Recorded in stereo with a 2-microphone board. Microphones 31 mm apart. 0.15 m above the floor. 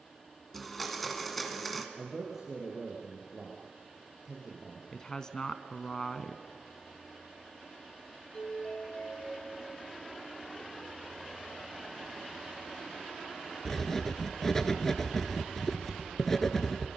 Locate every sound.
0.5 s a blender: 5° left (ahead or behind), 1.8 m
2.0 s a man speaking: 10° right (ahead or behind), 3.5 m
4.9 s a woman speaking: 20° left (ahead or behind), 1.0 m
8.3 s a doorbell: 30° left (ahead or behind), 6.5 m
13.7 s writing: 15° left (ahead or behind), 0.9 m